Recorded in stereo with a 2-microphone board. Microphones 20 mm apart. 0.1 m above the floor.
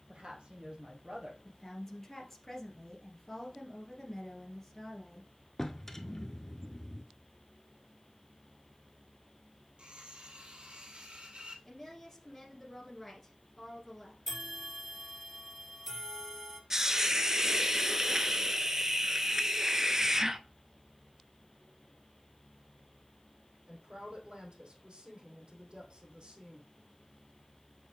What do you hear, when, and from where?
0.1 s a woman speaking: 55° right (ahead or behind), 2.5 m; by 1.4 s 45° right (ahead or behind), 2.5 m
1.4 s a woman speaking: 15° left (ahead or behind), 2.0 m
5.6 s a drawer: 20° left (ahead or behind), 0.6 m
9.8 s cutlery clinking: 55° right (ahead or behind), 2.0 m
11.7 s a woman speaking: 5° left (ahead or behind), 1.6 m
14.3 s a bell: 15° right (ahead or behind), 2 m
16.7 s a hiss: 25° right (ahead or behind), 0.5 m
23.7 s a woman speaking: 50° right (ahead or behind), 3.5 m